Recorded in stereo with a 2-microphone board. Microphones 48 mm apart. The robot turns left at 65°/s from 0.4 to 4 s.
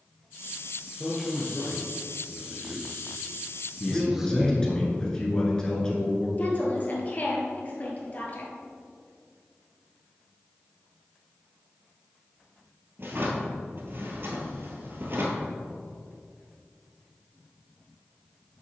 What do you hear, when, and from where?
1.0 s a man speaking: 15° left (ahead or behind), 1.4 m; by 4.8 s 5° right (ahead or behind), 1.4 m
3.8 s a man speaking: 15° left (ahead or behind), 1.5 m
6.4 s a woman speaking: 35° left (ahead or behind), 2.0 m
13.0 s a drawer: 50° right (ahead or behind), 1.4 m